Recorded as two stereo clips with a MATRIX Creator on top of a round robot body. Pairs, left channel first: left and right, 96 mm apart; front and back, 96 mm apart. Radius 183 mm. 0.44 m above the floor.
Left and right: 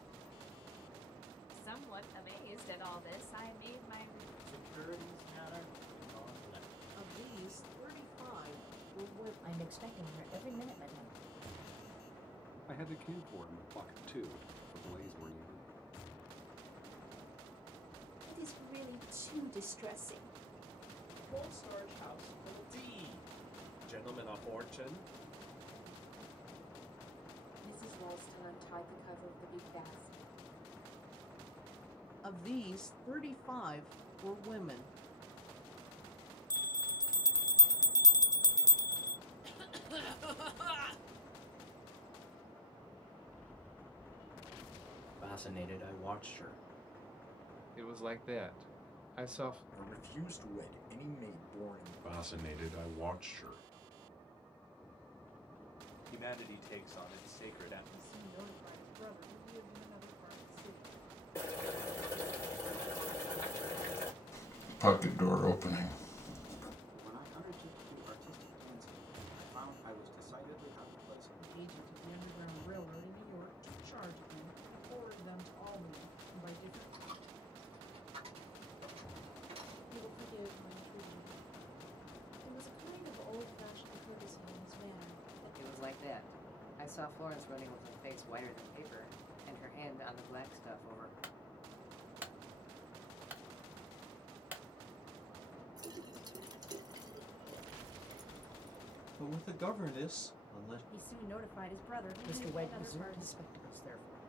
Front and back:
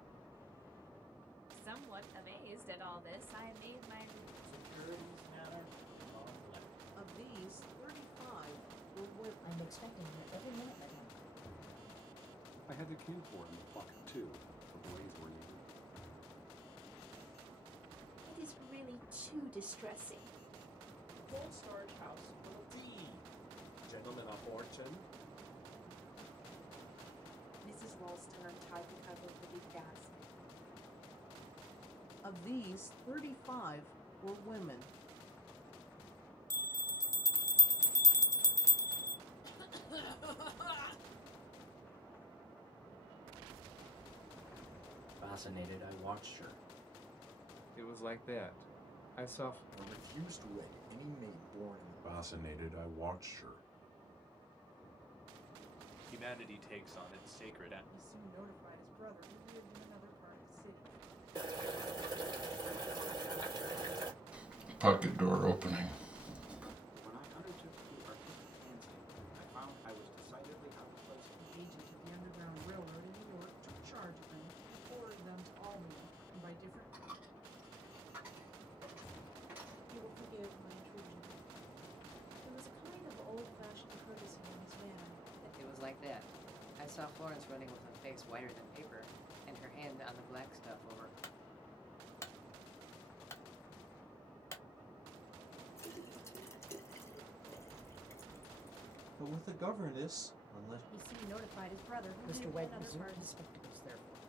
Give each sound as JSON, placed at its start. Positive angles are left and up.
{"t": 1.5, "sound": "a woman speaking", "azimuth_deg": 130, "distance_m": 1.0}
{"t": 4.5, "sound": "a man speaking", "azimuth_deg": 170, "distance_m": 2.0}
{"t": 7.0, "sound": "a woman speaking", "azimuth_deg": -120, "distance_m": 1.1}
{"t": 9.4, "sound": "a woman speaking", "azimuth_deg": -20, "distance_m": 0.9}
{"t": 12.7, "sound": "a man speaking", "azimuth_deg": 30, "distance_m": 0.8}
{"t": 18.3, "sound": "a woman speaking", "azimuth_deg": -120, "distance_m": 1.3}
{"t": 21.1, "sound": "a woman speaking", "azimuth_deg": 135, "distance_m": 2.0}
{"t": 22.7, "sound": "a man speaking", "azimuth_deg": 10, "distance_m": 0.9}
{"t": 27.6, "sound": "a woman speaking", "azimuth_deg": 90, "distance_m": 1.3}
{"t": 32.2, "sound": "a woman speaking", "azimuth_deg": 15, "distance_m": 0.7}
{"t": 36.5, "sound": "a bell", "azimuth_deg": 50, "distance_m": 0.5}
{"t": 39.4, "sound": "a cough", "azimuth_deg": 5, "distance_m": 0.8}
{"t": 45.2, "sound": "a man speaking", "azimuth_deg": 160, "distance_m": 1.5}
{"t": 47.8, "sound": "a man speaking", "azimuth_deg": -30, "distance_m": 0.8}
{"t": 49.7, "sound": "a man speaking", "azimuth_deg": 145, "distance_m": 1.0}
{"t": 52.0, "sound": "a man speaking", "azimuth_deg": -165, "distance_m": 1.3}
{"t": 56.1, "sound": "a man speaking", "azimuth_deg": 95, "distance_m": 0.9}
{"t": 57.9, "sound": "a woman speaking", "azimuth_deg": -150, "distance_m": 1.1}
{"t": 61.4, "sound": "boiling", "azimuth_deg": 150, "distance_m": 1.9}
{"t": 64.3, "sound": "a sliding door", "azimuth_deg": 115, "distance_m": 0.7}
{"t": 66.9, "sound": "a man speaking", "azimuth_deg": -110, "distance_m": 1.6}
{"t": 71.4, "sound": "a woman speaking", "azimuth_deg": 135, "distance_m": 1.7}
{"t": 76.9, "sound": "a dropped coin", "azimuth_deg": -105, "distance_m": 0.7}
{"t": 79.9, "sound": "a woman speaking", "azimuth_deg": 125, "distance_m": 1.7}
{"t": 85.6, "sound": "a man speaking", "azimuth_deg": 75, "distance_m": 1.0}
{"t": 91.2, "sound": "a clunk", "azimuth_deg": -35, "distance_m": 0.9}
{"t": 95.8, "sound": "a splash", "azimuth_deg": -55, "distance_m": 0.7}
{"t": 99.2, "sound": "a man speaking", "azimuth_deg": 160, "distance_m": 0.9}
{"t": 100.9, "sound": "a woman speaking", "azimuth_deg": 55, "distance_m": 0.9}
{"t": 102.3, "sound": "a man speaking", "azimuth_deg": 130, "distance_m": 0.8}